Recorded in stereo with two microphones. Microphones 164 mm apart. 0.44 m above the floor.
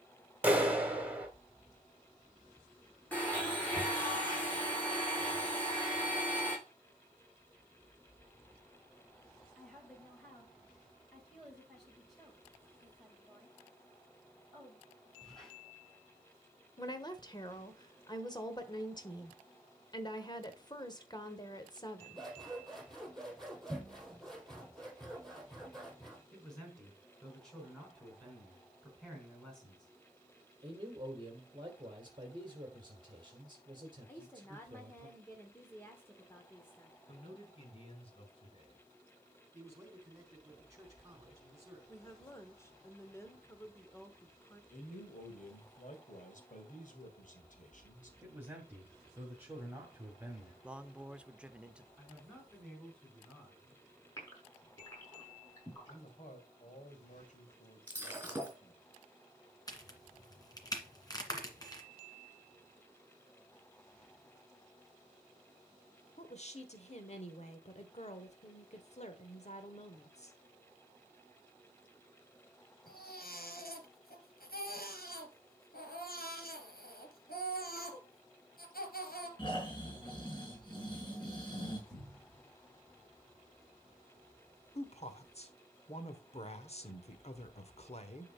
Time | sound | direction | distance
0.4 | a clap | 10° right (ahead or behind) | 2 m
3.1 | a blender | 10° left (ahead or behind) | 5 m
9.6 | a woman speaking | 5° left (ahead or behind) | 3 m
15.2 | a squeak | 5° left (ahead or behind) | 3 m
16.8 | a woman speaking | 25° left (ahead or behind) | 1.2 m
22.2 | scissors | 5° left (ahead or behind) | 4.5 m
26.3 | a man speaking | 5° left (ahead or behind) | 4.5 m
30.6 | a man speaking | 30° right (ahead or behind) | 1.6 m
34.1 | a woman speaking | 15° left (ahead or behind) | 1.4 m
37.1 | a man speaking | 35° left (ahead or behind) | 4 m
39.5 | a man speaking | 20° right (ahead or behind) | 3 m
41.9 | a woman speaking | 15° left (ahead or behind) | 1.4 m
44.7 | a man speaking | 55° left (ahead or behind) | 2 m
48.2 | a man speaking | 15° right (ahead or behind) | 2.0 m
50.6 | a man speaking | 5° right (ahead or behind) | 0.7 m
52.0 | a man speaking | 5° left (ahead or behind) | 4 m
54.2 | a gasp | 20° left (ahead or behind) | 6 m
55.9 | a man speaking | 50° left (ahead or behind) | 2 m
57.9 | breaking glass | 15° right (ahead or behind) | 3 m
59.7 | a crack | 25° left (ahead or behind) | 1.9 m
66.2 | a woman speaking | 45° left (ahead or behind) | 1.2 m
72.9 | a baby crying | 85° left | 2.5 m
79.4 | snoring | 30° left (ahead or behind) | 5 m
81.9 | a cupboard door | 15° left (ahead or behind) | 4.5 m
84.8 | a woman speaking | 45° left (ahead or behind) | 1.1 m